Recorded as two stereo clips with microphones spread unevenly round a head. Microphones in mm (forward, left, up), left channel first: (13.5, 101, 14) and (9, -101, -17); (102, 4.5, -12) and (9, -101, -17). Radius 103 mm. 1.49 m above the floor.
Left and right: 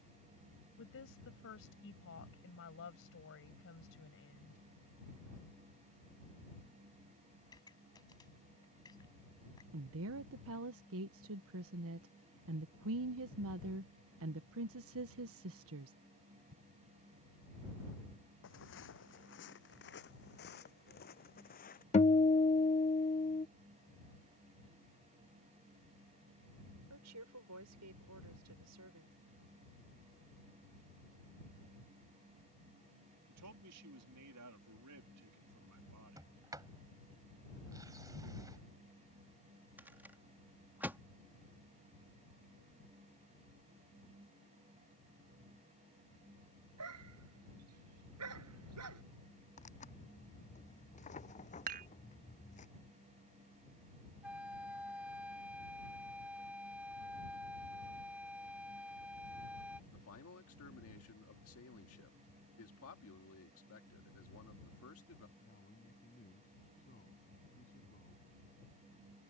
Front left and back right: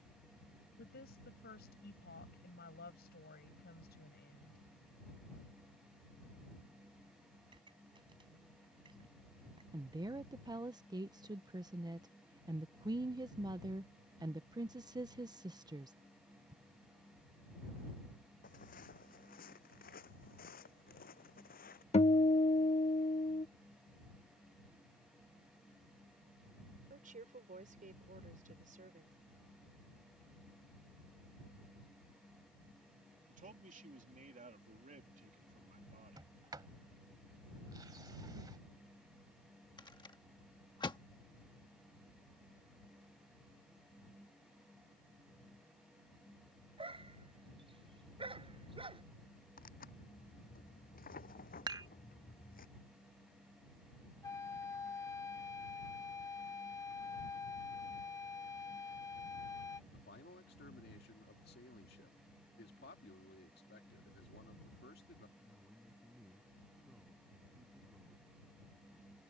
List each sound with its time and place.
0.8 s a woman speaking: 65° left
7.5 s a pop: 160° left
9.7 s a woman speaking: 70° right
16.5 s an explosion: 100° right
18.4 s footsteps: 80° left; by 21.8 s 45° left
21.9 s a guitar: 60° left
26.9 s a woman speaking: 105° right
33.3 s a man speaking: 100° right
36.2 s a sliding door: 165° right
39.8 s a rattle: 5° right
46.8 s a dog barking: 80° right
49.6 s tearing paper: 35° left
51.7 s dishes clattering: 95° right
54.2 s a flute: straight ahead
59.9 s a man speaking: 70° left
65.4 s a man speaking: 140° left